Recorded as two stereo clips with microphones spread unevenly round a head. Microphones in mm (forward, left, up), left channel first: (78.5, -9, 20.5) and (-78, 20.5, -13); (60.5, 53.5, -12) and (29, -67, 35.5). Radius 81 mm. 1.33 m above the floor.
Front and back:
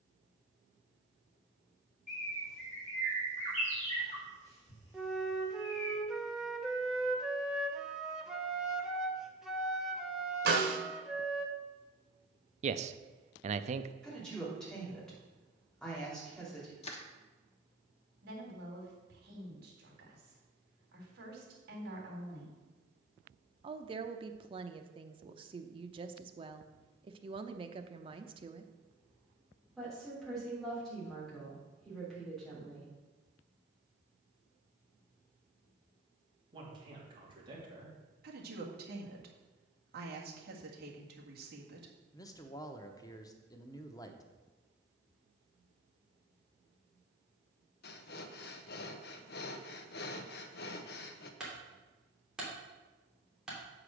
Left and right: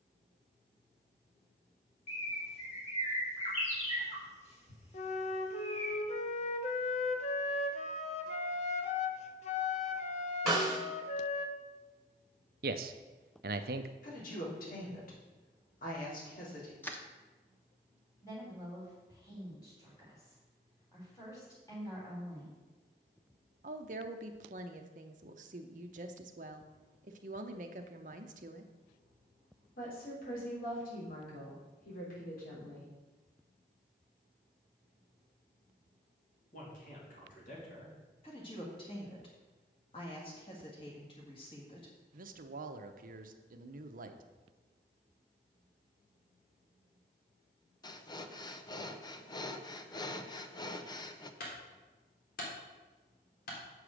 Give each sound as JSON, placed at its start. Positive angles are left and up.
{"t": 2.1, "sound": "a bird", "azimuth_deg": 40, "distance_m": 3.0}
{"t": 4.9, "sound": "a flute", "azimuth_deg": 60, "distance_m": 0.8}
{"t": 10.5, "sound": "a snare drum", "azimuth_deg": -175, "distance_m": 1.4}
{"t": 12.6, "sound": "a man speaking", "azimuth_deg": -145, "distance_m": 0.5}
{"t": 14.0, "sound": "a woman speaking", "azimuth_deg": 75, "distance_m": 3.5}
{"t": 16.8, "sound": "crushing", "azimuth_deg": -15, "distance_m": 1.0}
{"t": 18.2, "sound": "a woman speaking", "azimuth_deg": 145, "distance_m": 3.0}
{"t": 23.6, "sound": "a woman speaking", "azimuth_deg": -130, "distance_m": 0.7}
{"t": 29.8, "sound": "a woman speaking", "azimuth_deg": 75, "distance_m": 3.5}
{"t": 36.5, "sound": "a man speaking", "azimuth_deg": 105, "distance_m": 3.0}
{"t": 38.2, "sound": "a woman speaking", "azimuth_deg": 135, "distance_m": 1.8}
{"t": 42.1, "sound": "a man speaking", "azimuth_deg": -85, "distance_m": 0.8}
{"t": 47.8, "sound": "breathing", "azimuth_deg": 15, "distance_m": 0.7}
{"t": 51.4, "sound": "a clunk", "azimuth_deg": 80, "distance_m": 3.0}